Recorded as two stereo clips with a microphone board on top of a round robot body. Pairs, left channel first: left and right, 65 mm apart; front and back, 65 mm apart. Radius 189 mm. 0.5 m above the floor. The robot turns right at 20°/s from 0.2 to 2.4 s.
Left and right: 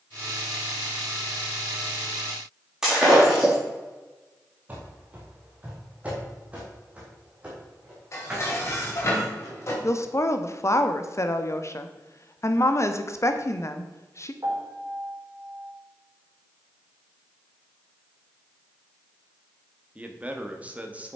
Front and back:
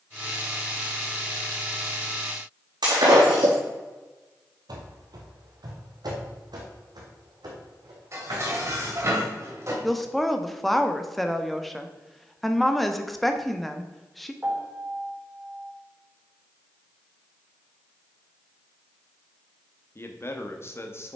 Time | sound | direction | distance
2.8 | breaking glass | 175° right | 4 m
4.7 | running footsteps | 155° right | 1.3 m
8.1 | dishes clattering | 135° left | 2.5 m
9.8 | a woman speaking | 90° left | 1.2 m
14.4 | a piano | 125° right | 4.5 m
19.9 | a man speaking | 30° right | 1.7 m